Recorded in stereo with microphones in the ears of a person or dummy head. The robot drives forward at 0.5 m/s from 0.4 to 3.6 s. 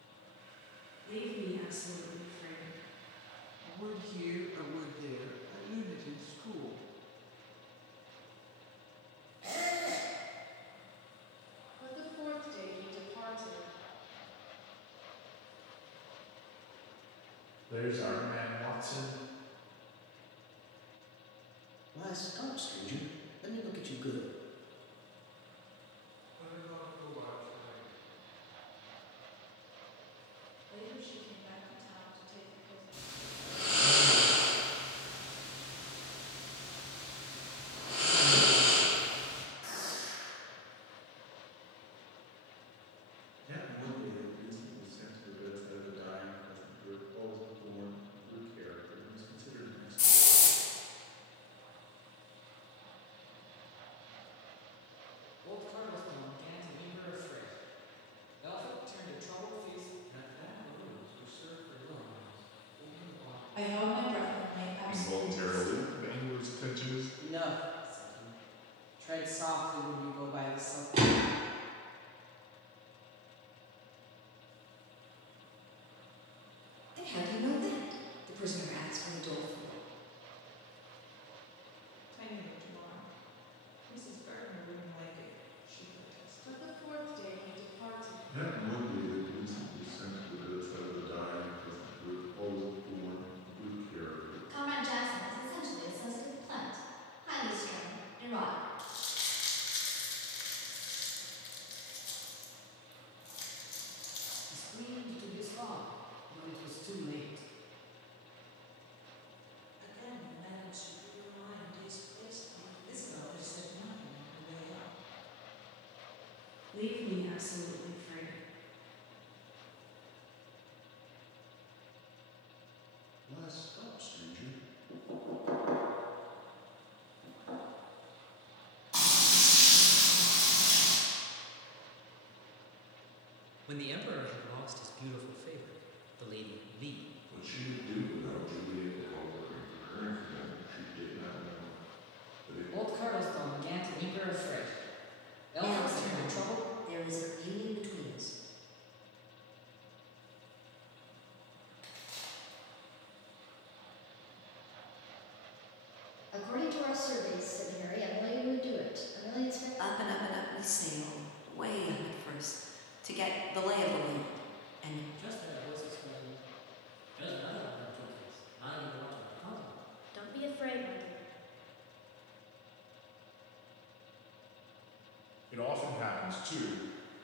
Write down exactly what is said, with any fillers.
Leave me absolutely free. A word here, a word there, a unit in school. But the fourth day he departed. There's our man, Watson. Why, stop, stranger. Let me look at you good. I did not go out tonight. Later she came back to town to take the Yeah, nobody had reasonable sense of the bedside of the dying cousin who had always born through character and was considered an expert. Old Cardlestone began to leave her afraid. Elphick turned a troubled face at that rooms were served for little ones. I held my breath and lay absolutely. Involuntarily, the angler's attention is enough, said he. Tread softly when you go by the subway. And how do you know that? The prisoner asked from the doleful. Tell you tomorrow. Missus Gardner wouldn't like it, she protested. But the fourth day he departed. That Monday the policeman was sent to the bedside of the dying cousin who had always born through character. Comrade Jackson is essentially a sensitive plant, highly strained, neurotic. He screamed to his father, but it was too late. Again, the managed to rewind his place. Isabel had said nothing on the way up. Leave me absolutely free. Why, stop, stranger. When the Emperor had lost his beautiful favorite, the Lady V. What she would do without Juliet Oliver and preparing for them, she did not know. But it Old Cardlestone began to leave her afraid. Elphick turned in trouble. There is a union between us. According to our surveys, said Harry, Amelia would do it. Amelia expected up and up and up we sailed, way up at first, to get the lay of the land. And just as I was expecting, there's another one that took place. Not even watching the continent. Don't be afraid, my dear. It often happens, too,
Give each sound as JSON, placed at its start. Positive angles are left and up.
{"t": 1.1, "sound": "a woman speaking", "side_deg": 50, "distance_m": 1.6}
{"t": 3.6, "sound": "a woman speaking", "side_deg": -75, "distance_m": 0.7}
{"t": 9.4, "sound": "a squeak", "side_deg": -20, "distance_m": 0.5}
{"t": 11.8, "sound": "a woman speaking", "side_deg": -15, "distance_m": 1.6}
{"t": 17.7, "sound": "a man speaking", "side_deg": 10, "distance_m": 1.2}
{"t": 21.9, "sound": "a man speaking", "side_deg": 55, "distance_m": 0.9}
{"t": 26.4, "sound": "a man speaking", "side_deg": -60, "distance_m": 1.4}
{"t": 30.7, "sound": "a woman speaking", "side_deg": -15, "distance_m": 0.8}
{"t": 32.9, "sound": "snoring", "side_deg": 35, "distance_m": 1.3}
{"t": 39.6, "sound": "a gunshot", "side_deg": 40, "distance_m": 1.1}
{"t": 43.4, "sound": "a man speaking", "side_deg": -55, "distance_m": 1.1}
{"t": 50.0, "sound": "a hiss", "side_deg": 55, "distance_m": 0.7}
{"t": 55.4, "sound": "a man speaking", "side_deg": 70, "distance_m": 0.8}
{"t": 60.1, "sound": "a man speaking", "side_deg": -40, "distance_m": 1.6}
{"t": 63.5, "sound": "a woman speaking", "side_deg": -30, "distance_m": 0.9}
{"t": 64.9, "sound": "a man speaking", "side_deg": 20, "distance_m": 0.6}
{"t": 67.2, "sound": "a woman speaking", "side_deg": -15, "distance_m": 0.8}
{"t": 70.9, "sound": "a door slam", "side_deg": -30, "distance_m": 0.6}
{"t": 77.0, "sound": "a woman speaking", "side_deg": -70, "distance_m": 1.1}
{"t": 82.1, "sound": "a woman speaking", "side_deg": 65, "distance_m": 0.9}
{"t": 86.4, "sound": "a woman speaking", "side_deg": 60, "distance_m": 0.6}
{"t": 88.3, "sound": "a man speaking", "side_deg": -20, "distance_m": 1.5}
{"t": 94.5, "sound": "a woman speaking", "side_deg": -40, "distance_m": 1.7}
{"t": 98.8, "sound": "crumpling", "side_deg": 60, "distance_m": 0.7}
{"t": 104.5, "sound": "a man speaking", "side_deg": -15, "distance_m": 1.0}
{"t": 109.8, "sound": "a woman speaking", "side_deg": -65, "distance_m": 1.4}
{"t": 112.9, "sound": "a woman speaking", "side_deg": 50, "distance_m": 1.1}
{"t": 116.7, "sound": "a woman speaking", "side_deg": 20, "distance_m": 0.7}
{"t": 123.3, "sound": "a man speaking", "side_deg": 50, "distance_m": 1.1}
{"t": 124.9, "sound": "knocking", "side_deg": -70, "distance_m": 1.3}
{"t": 128.9, "sound": "frying", "side_deg": 0, "distance_m": 1.3}
{"t": 133.7, "sound": "a man speaking", "side_deg": -70, "distance_m": 0.5}
{"t": 137.3, "sound": "a man speaking", "side_deg": -30, "distance_m": 1.1}
{"t": 142.7, "sound": "a man speaking", "side_deg": 20, "distance_m": 0.8}
{"t": 145.6, "sound": "a woman speaking", "side_deg": -15, "distance_m": 0.8}
{"t": 151.8, "sound": "a crack", "side_deg": 10, "distance_m": 0.8}
{"t": 156.3, "sound": "a woman speaking", "side_deg": 50, "distance_m": 0.5}
{"t": 159.8, "sound": "a woman speaking", "side_deg": 75, "distance_m": 0.6}
{"t": 165.1, "sound": "a man speaking", "side_deg": -80, "distance_m": 1.5}
{"t": 170.1, "sound": "a woman speaking", "side_deg": 65, "distance_m": 0.6}
{"t": 175.5, "sound": "a man speaking", "side_deg": 40, "distance_m": 0.5}